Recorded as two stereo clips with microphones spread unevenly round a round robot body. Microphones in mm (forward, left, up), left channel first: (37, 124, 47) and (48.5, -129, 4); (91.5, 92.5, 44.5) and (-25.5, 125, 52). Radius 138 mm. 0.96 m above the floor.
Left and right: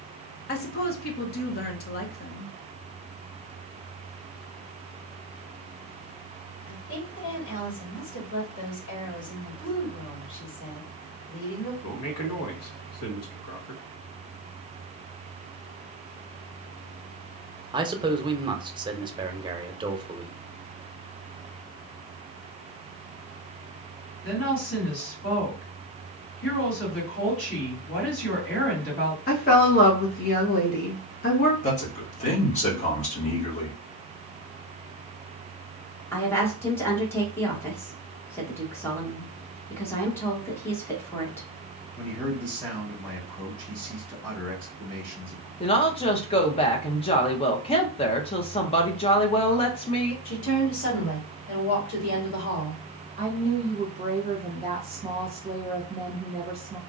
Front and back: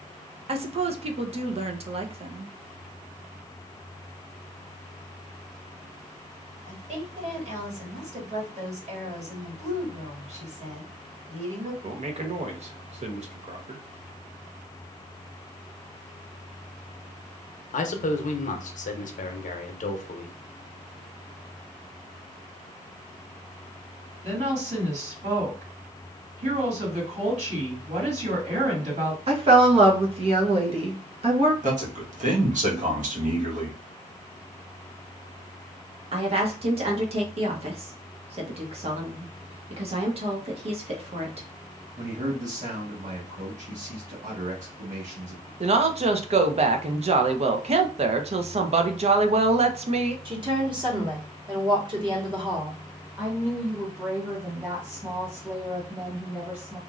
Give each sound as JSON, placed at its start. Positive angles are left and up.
{"t": 0.5, "sound": "a woman speaking", "azimuth_deg": 145, "distance_m": 0.7}
{"t": 6.7, "sound": "a woman speaking", "azimuth_deg": 140, "distance_m": 2.0}
{"t": 11.8, "sound": "a man speaking", "azimuth_deg": 135, "distance_m": 1.1}
{"t": 17.7, "sound": "a man speaking", "azimuth_deg": -15, "distance_m": 0.7}
{"t": 24.2, "sound": "a woman speaking", "azimuth_deg": 140, "distance_m": 2.5}
{"t": 29.3, "sound": "a woman speaking", "azimuth_deg": 145, "distance_m": 1.1}
{"t": 31.6, "sound": "a man speaking", "azimuth_deg": 160, "distance_m": 1.3}
{"t": 36.1, "sound": "a woman speaking", "azimuth_deg": 180, "distance_m": 0.9}
{"t": 42.0, "sound": "a man speaking", "azimuth_deg": -175, "distance_m": 1.0}
{"t": 45.6, "sound": "a woman speaking", "azimuth_deg": 165, "distance_m": 0.6}
{"t": 50.2, "sound": "a woman speaking", "azimuth_deg": 115, "distance_m": 1.8}
{"t": 53.2, "sound": "a woman speaking", "azimuth_deg": -125, "distance_m": 0.9}